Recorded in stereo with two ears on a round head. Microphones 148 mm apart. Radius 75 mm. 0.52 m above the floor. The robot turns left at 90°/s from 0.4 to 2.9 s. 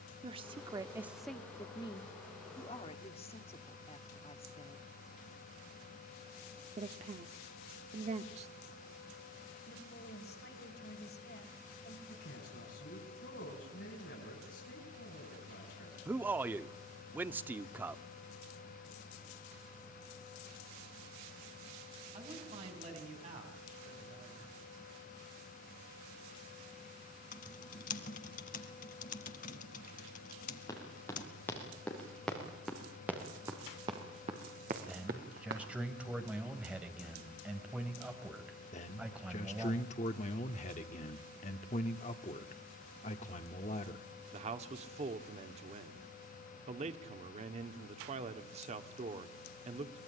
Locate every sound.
0.2 s a woman speaking: 105° right, 1.1 m; by 2.1 s 100° left, 1.1 m
2.6 s a woman speaking: 125° left, 1.3 m; by 4.8 s 90° left, 1.3 m
6.8 s a woman speaking: 40° right (ahead or behind), 0.8 m
9.7 s a woman speaking: 60° left (ahead or behind), 3.5 m
12.1 s a man speaking: 60° left (ahead or behind), 5 m
16.1 s a man speaking: 10° right (ahead or behind), 0.7 m
22.1 s a man speaking: 35° right (ahead or behind), 5 m
27.3 s typing on a keyboard: 45° left (ahead or behind), 1.5 m
30.7 s running footsteps: 15° left (ahead or behind), 7 m; by 35.6 s 65° right (ahead or behind), 4 m
34.9 s a man speaking: 5° right (ahead or behind), 2.5 m
38.7 s a man speaking: 40° left (ahead or behind), 0.9 m
44.3 s a man speaking: 40° right (ahead or behind), 1.2 m